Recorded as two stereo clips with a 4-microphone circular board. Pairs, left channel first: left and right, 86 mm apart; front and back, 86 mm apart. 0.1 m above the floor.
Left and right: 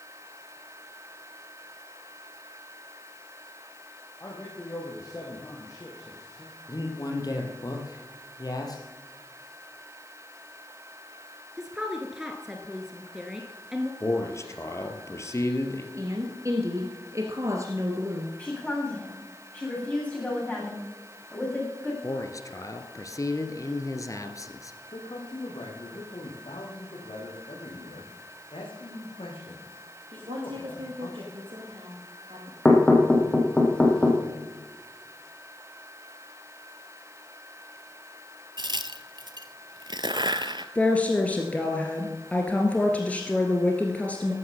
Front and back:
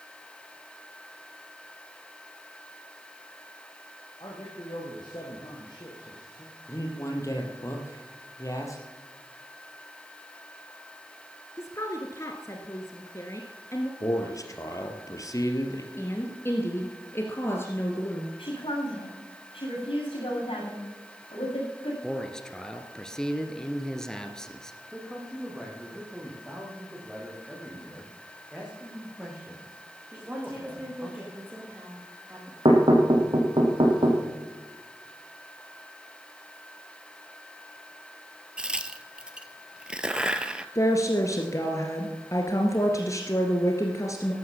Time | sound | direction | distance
4.2 | a man speaking | 35° left | 3.5 m
6.7 | a man speaking | 50° left | 3.5 m
11.6 | a woman speaking | 10° right | 1.4 m
14.0 | a man speaking | 40° left | 2.5 m
15.9 | a woman speaking | 50° right | 2 m
18.4 | a woman speaking | 15° left | 8 m
22.0 | a man speaking | 80° left | 1.8 m
24.9 | a man speaking | 100° left | 5.5 m
30.1 | a woman speaking | 110° right | 8 m
32.6 | knocking | 165° left | 3.5 m
38.6 | a crack | 100° right | 0.8 m
40.8 | a woman speaking | 25° left | 1.9 m